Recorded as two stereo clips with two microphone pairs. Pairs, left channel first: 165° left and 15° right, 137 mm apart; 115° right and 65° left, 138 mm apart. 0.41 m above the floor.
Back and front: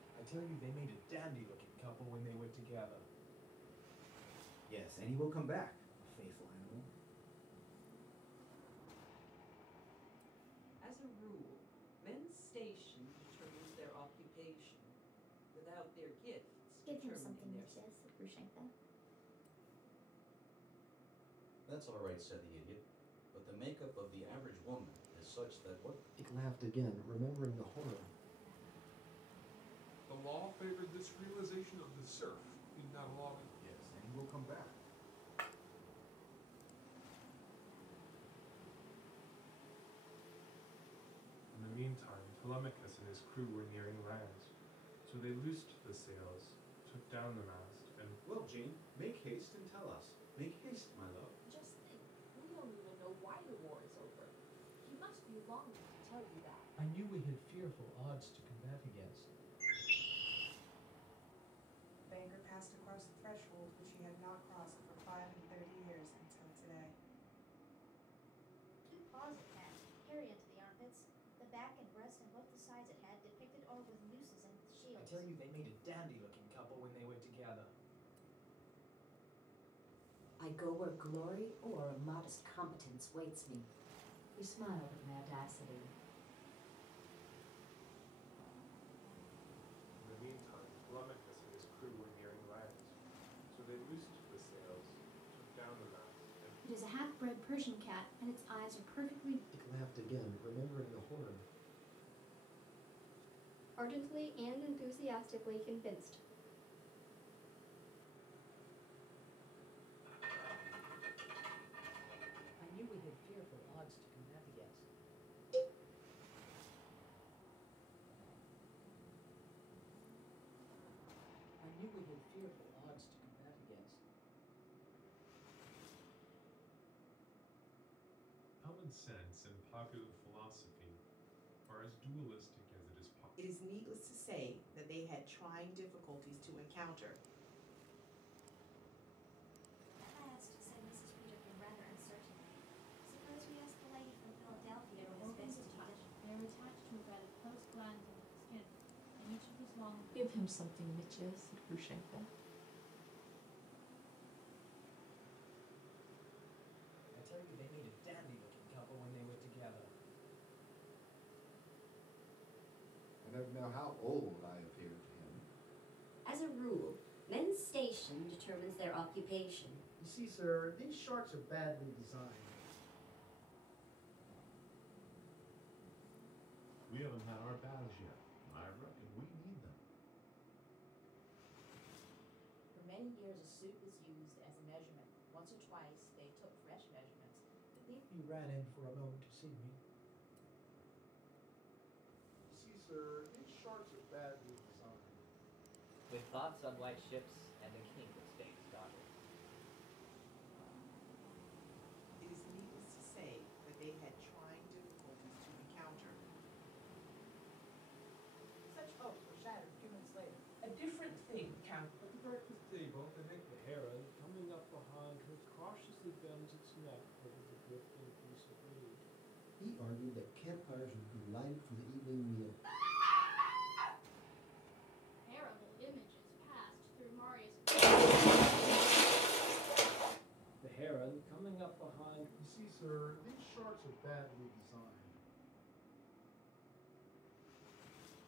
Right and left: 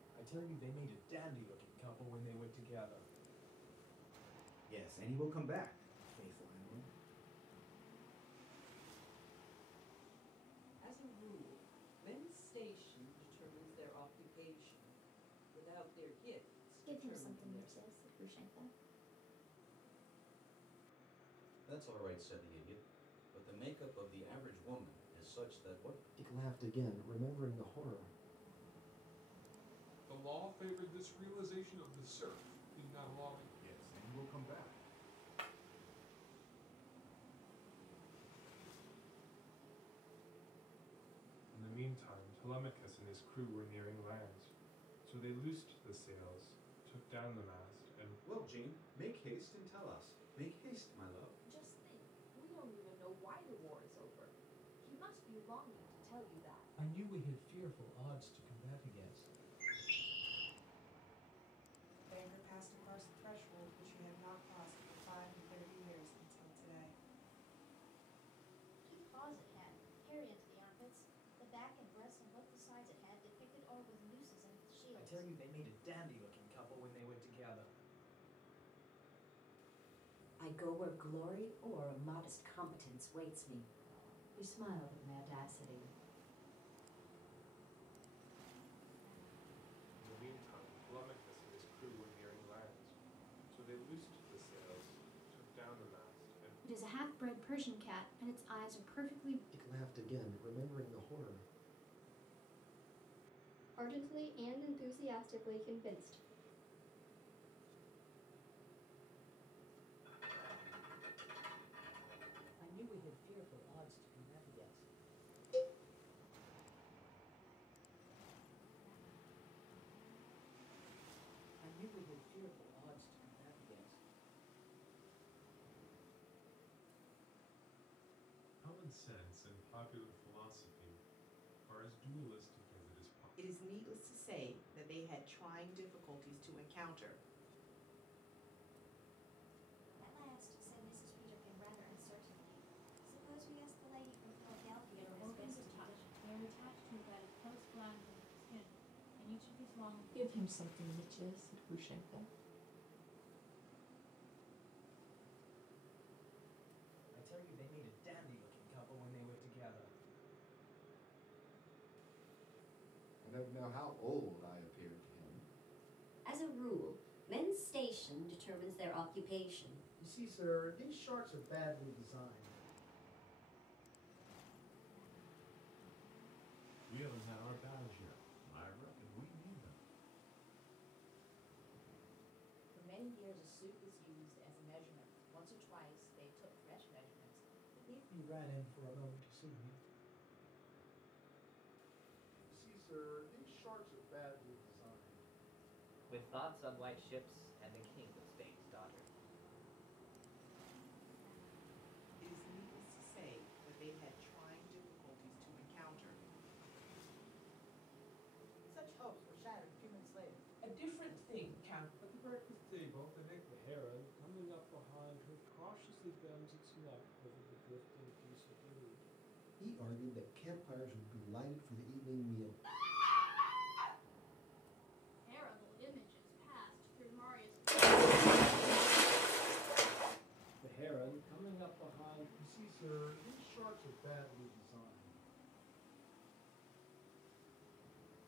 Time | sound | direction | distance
0.1 | a man speaking | 160° right | 1.3 m
4.7 | a man speaking | 105° left | 0.7 m
10.8 | a woman speaking | 115° right | 1.3 m
16.9 | a woman speaking | 45° left | 0.8 m
21.7 | a man speaking | 70° right | 1.6 m
26.2 | a man speaking | 90° right | 1.1 m
30.1 | a man speaking | 115° left | 0.9 m
33.6 | a man speaking | 110° right | 1.3 m
35.4 | breaking glass | 95° left | 0.6 m
41.5 | a man speaking | 150° right | 1.8 m
48.2 | a man speaking | 40° right | 1.7 m
51.5 | a woman speaking | 40° right | 1.9 m
56.8 | a man speaking | 105° right | 1.7 m
59.6 | a bird | 50° right | 1.9 m
62.0 | a woman speaking | 130° right | 2.0 m
68.8 | a woman speaking | 85° right | 1.6 m
74.9 | a man speaking | 20° right | 1.3 m
80.4 | a woman speaking | 175° right | 1.0 m
84.4 | a woman speaking | 10° left | 1.0 m
90.0 | a man speaking | 160° left | 1.1 m
96.6 | a woman speaking | 30° right | 0.8 m
99.5 | a man speaking | 145° left | 0.8 m
103.8 | a woman speaking | 65° left | 0.9 m
110.0 | a rattle | 50° right | 1.6 m
112.6 | a man speaking | 90° left | 0.8 m
115.5 | a cowbell | 45° right | 1.5 m
121.6 | a man speaking | straight behind | 0.9 m
128.6 | a man speaking | 95° right | 1.8 m
133.4 | a woman speaking | 5° right | 0.9 m
140.0 | a woman speaking | 45° left | 1.1 m
144.9 | a woman speaking | 150° right | 1.5 m
150.1 | a woman speaking | 70° left | 0.9 m
157.1 | a man speaking | 175° left | 1.6 m
163.2 | a man speaking | 155° right | 0.9 m
166.2 | a woman speaking | 155° left | 1.6 m
170.0 | a man speaking | 140° right | 2 m
176.9 | a man speaking | 145° right | 1.8 m
182.8 | a woman speaking | 35° right | 1.0 m
188.1 | a man speaking | 120° right | 1.1 m
192.4 | a man speaking | 40° right | 1.2 m
196.1 | a man speaking | 135° left | 1.0 m
202.2 | a woman speaking | 50° right | 0.9 m
208.6 | a man speaking | 170° left | 1.1 m
210.6 | a woman speaking | 135° right | 2.0 m
212.0 | a man speaking | 140° right | 1.9 m
213.5 | a man speaking | 90° left | 0.9 m
219.6 | a man speaking | 160° left | 1.4 m
222.6 | a scream | 85° right | 1.6 m
225.2 | a woman speaking | 175° left | 1.7 m
227.7 | a splash | straight behind | 0.5 m
230.6 | a man speaking | 110° right | 0.8 m
232.4 | a man speaking | 110° right | 2 m